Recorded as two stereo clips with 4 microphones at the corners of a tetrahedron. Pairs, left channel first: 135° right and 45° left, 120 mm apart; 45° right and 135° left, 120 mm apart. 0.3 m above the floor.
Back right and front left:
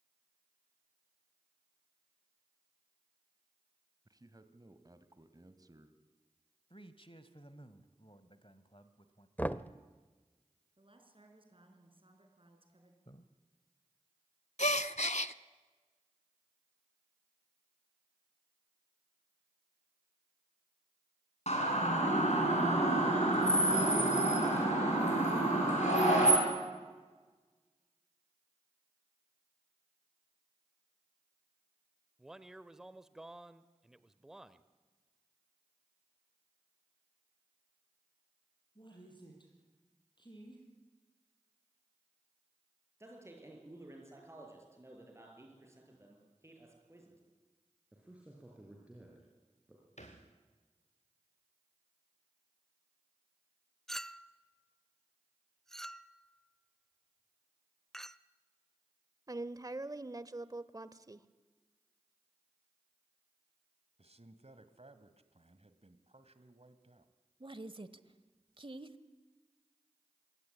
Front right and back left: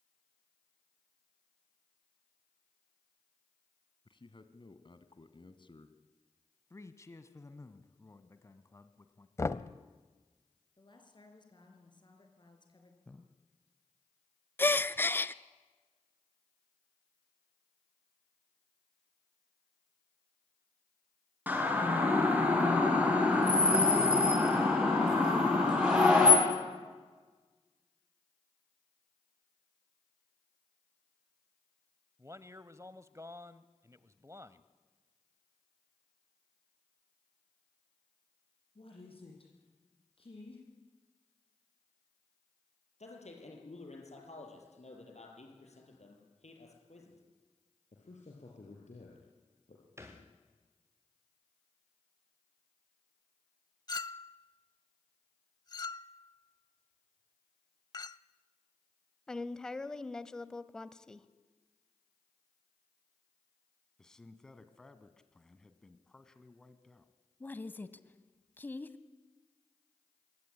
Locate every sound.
4.0 s a man speaking: 10° right, 1.9 m
6.7 s a man speaking: 105° right, 1.8 m
9.4 s knocking: 75° right, 0.8 m
10.8 s a woman speaking: 5° left, 5 m
13.1 s a man speaking: 120° right, 1.2 m
14.6 s a gasp: 120° right, 0.6 m
21.5 s a siren: 150° right, 5.5 m; by 26.3 s 145° right, 10 m
32.2 s a man speaking: 125° left, 1.1 m
38.8 s a woman speaking: 85° right, 8.5 m
43.0 s a man speaking: 25° right, 7 m
47.9 s a man speaking: 35° right, 5 m
50.0 s a thud: 155° right, 5 m
53.9 s a clink: 50° right, 0.6 m
59.3 s a woman speaking: 35° left, 1.0 m
64.0 s a man speaking: 40° left, 1.9 m
67.4 s a woman speaking: 25° left, 1.3 m